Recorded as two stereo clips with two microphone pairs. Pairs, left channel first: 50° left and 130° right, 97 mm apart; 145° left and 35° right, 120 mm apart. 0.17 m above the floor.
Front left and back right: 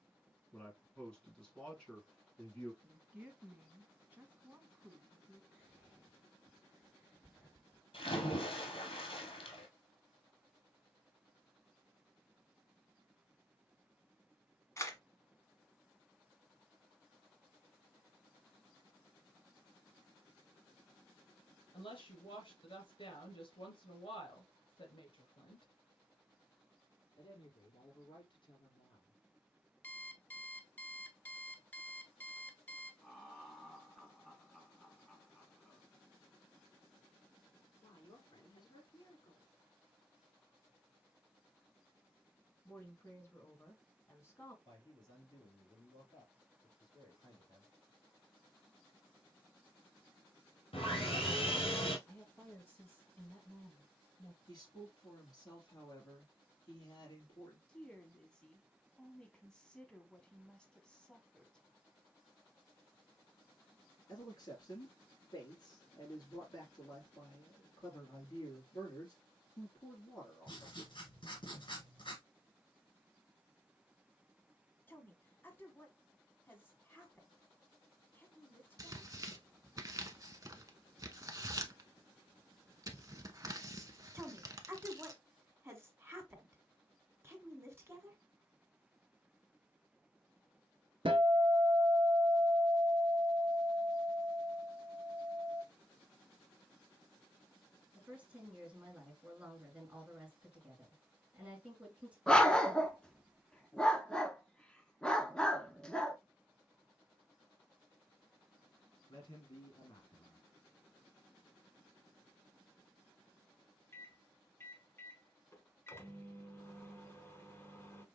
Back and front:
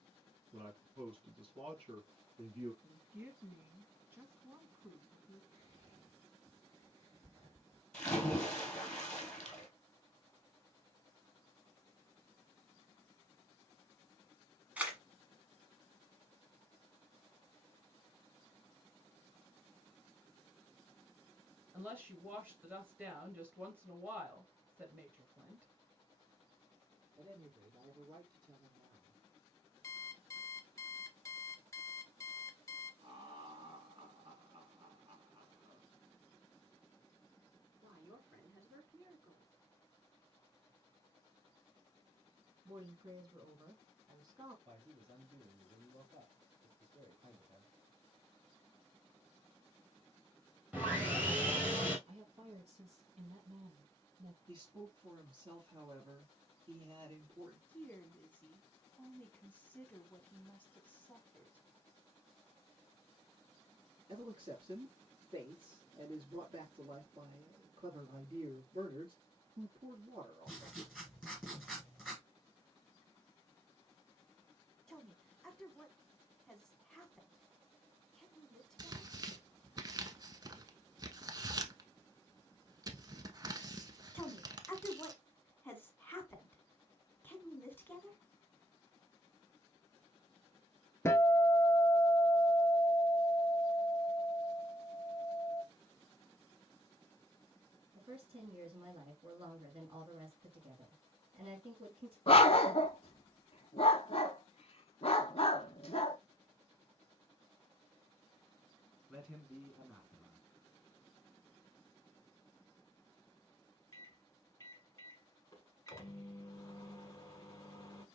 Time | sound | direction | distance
0.5 | a man speaking | 25° right | 2.0 m
2.8 | a woman speaking | 75° right | 1.1 m
5.5 | whispering | 65° right | 1.7 m
7.9 | a splash | 65° left | 1.4 m
14.8 | a camera shutter | 35° left | 1.2 m
21.7 | a woman speaking | 40° left | 2.5 m
27.2 | a woman speaking | 15° left | 3.5 m
29.8 | an alarm clock | 105° left | 0.6 m
33.0 | laughter | 35° right | 2 m
37.8 | a woman speaking | 25° left | 2.5 m
42.6 | a woman speaking | straight ahead | 1.7 m
44.6 | a man speaking | 10° left | 4 m
50.7 | sawing | 45° left | 2.0 m
52.1 | a woman speaking | 15° right | 3 m
54.5 | a woman speaking | 10° left | 3 m
57.7 | a woman speaking | 105° left | 1.0 m
64.1 | a man speaking | 5° left | 3.5 m
70.5 | writing | 50° left | 2 m
74.9 | a woman speaking | 65° left | 1.3 m
78.8 | tearing paper | 80° right | 0.7 m
84.1 | a woman speaking | 160° right | 1.5 m
91.0 | a guitar | 145° right | 0.8 m
98.0 | a woman speaking | 55° right | 2.5 m
102.3 | a dog barking | 125° left | 0.6 m
109.1 | a man speaking | 50° left | 2.5 m
113.9 | a microwave | 100° left | 1.0 m